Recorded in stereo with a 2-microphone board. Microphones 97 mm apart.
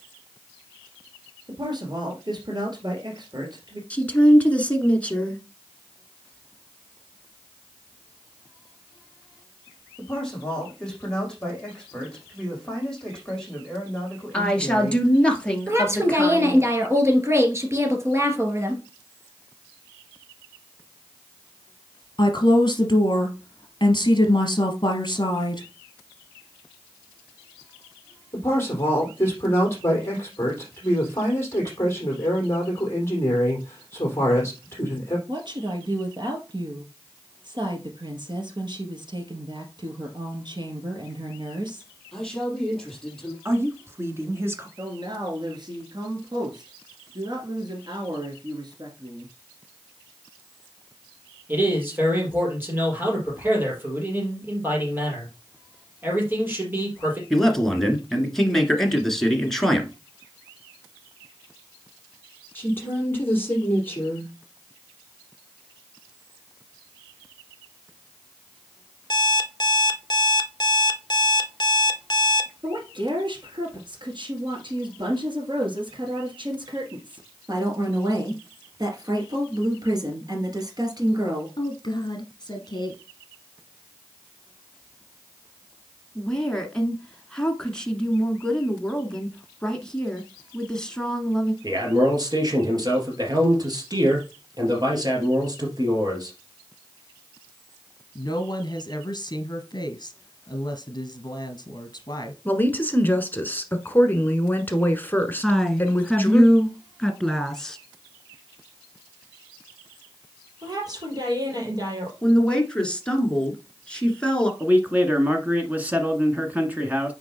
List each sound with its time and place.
1.5 s a man speaking: 50° right (ahead or behind), 2 m
3.9 s a woman speaking: 15° left (ahead or behind), 1.4 m
10.0 s a man speaking: 5° left (ahead or behind), 5 m
14.3 s a woman speaking: 10° left (ahead or behind), 1.9 m
15.7 s a woman speaking: 30° right (ahead or behind), 2.5 m
22.2 s a woman speaking: 45° left (ahead or behind), 2.5 m
28.3 s a man speaking: 30° left (ahead or behind), 4 m
35.3 s a woman speaking: 50° right (ahead or behind), 2.5 m
42.1 s a man speaking: 5° left (ahead or behind), 5 m
43.5 s a woman speaking: 25° right (ahead or behind), 1.8 m
44.8 s a man speaking: 50° right (ahead or behind), 1.7 m
51.5 s a man speaking: 20° right (ahead or behind), 4 m
57.3 s a man speaking: 5° left (ahead or behind), 1.8 m
62.5 s a woman speaking: 20° left (ahead or behind), 4 m
69.1 s an alarm clock: 50° left (ahead or behind), 0.9 m
72.6 s a woman speaking: 55° right (ahead or behind), 2 m
77.5 s a woman speaking: 40° right (ahead or behind), 2.5 m
81.6 s a woman speaking: 45° left (ahead or behind), 1.7 m
86.2 s a woman speaking: 10° left (ahead or behind), 1.2 m
91.6 s a man speaking: 45° right (ahead or behind), 3 m
98.2 s a woman speaking: 45° left (ahead or behind), 1.5 m
102.5 s a woman speaking: 20° left (ahead or behind), 1.1 m
105.4 s a woman speaking: centre (ahead or behind), 1.5 m
110.6 s a woman speaking: 40° right (ahead or behind), 4 m
112.2 s a woman speaking: 10° left (ahead or behind), 2 m
114.6 s a man speaking: 15° right (ahead or behind), 1.3 m